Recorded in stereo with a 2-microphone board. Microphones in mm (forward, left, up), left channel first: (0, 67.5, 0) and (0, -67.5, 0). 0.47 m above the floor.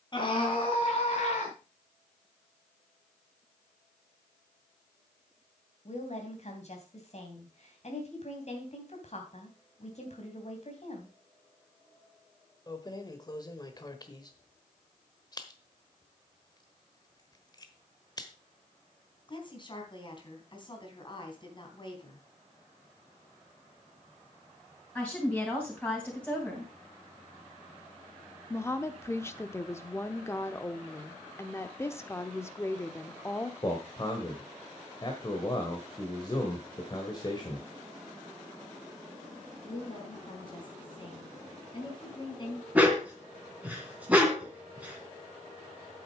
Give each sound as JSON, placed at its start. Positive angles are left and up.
{"t": 0.1, "sound": "a scream", "side_deg": 35, "distance_m": 4.0}
{"t": 5.8, "sound": "a woman speaking", "side_deg": 55, "distance_m": 3.5}
{"t": 12.7, "sound": "keys jangling", "side_deg": 30, "distance_m": 1.2}
{"t": 19.3, "sound": "a woman speaking", "side_deg": 35, "distance_m": 3.0}
{"t": 24.9, "sound": "a woman speaking", "side_deg": 10, "distance_m": 3.0}
{"t": 28.5, "sound": "a woman speaking", "side_deg": 20, "distance_m": 0.8}
{"t": 33.6, "sound": "a man speaking", "side_deg": 30, "distance_m": 1.7}
{"t": 39.6, "sound": "a woman speaking", "side_deg": 35, "distance_m": 4.0}
{"t": 42.8, "sound": "a dog barking", "side_deg": -10, "distance_m": 2.0}